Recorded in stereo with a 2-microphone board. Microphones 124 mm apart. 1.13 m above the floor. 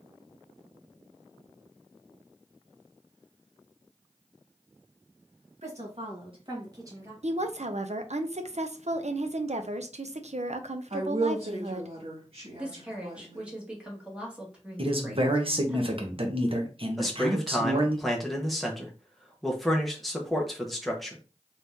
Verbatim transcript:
Crystal followed from the kitchen garden. He was, however, unsuccessful in his endeavors to secure a comfortable I will livelihood. Take your letter, she this carriage, which has become colossal through It is very significant that neither in the sprig of thyme planted in the center will furnish supports for the structure.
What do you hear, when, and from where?
5.6 s a woman speaking: 65° right (ahead or behind), 1.5 m; by 7.1 s 20° right (ahead or behind), 1.4 m
7.2 s a woman speaking: 65° right (ahead or behind), 0.5 m
10.9 s a woman speaking: 55° right (ahead or behind), 2 m
12.6 s a woman speaking: 10° right (ahead or behind), 1.3 m
14.8 s a man speaking: 50° right (ahead or behind), 0.9 m
17.0 s a man speaking: centre (ahead or behind), 0.8 m